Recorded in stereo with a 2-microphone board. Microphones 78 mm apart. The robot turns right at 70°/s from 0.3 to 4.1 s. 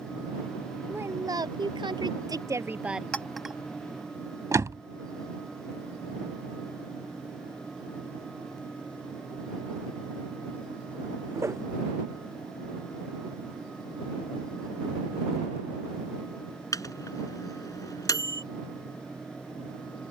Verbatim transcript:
My love, you contradict everybody.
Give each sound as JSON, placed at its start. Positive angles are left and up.
{"t": 0.9, "sound": "a woman speaking", "azimuth_deg": -155}
{"t": 3.1, "sound": "a clink", "side_deg": 10}
{"t": 4.5, "sound": "a door slam", "side_deg": -45}
{"t": 11.3, "sound": "a whoosh", "side_deg": -35}
{"t": 16.7, "sound": "a microwave", "side_deg": 50}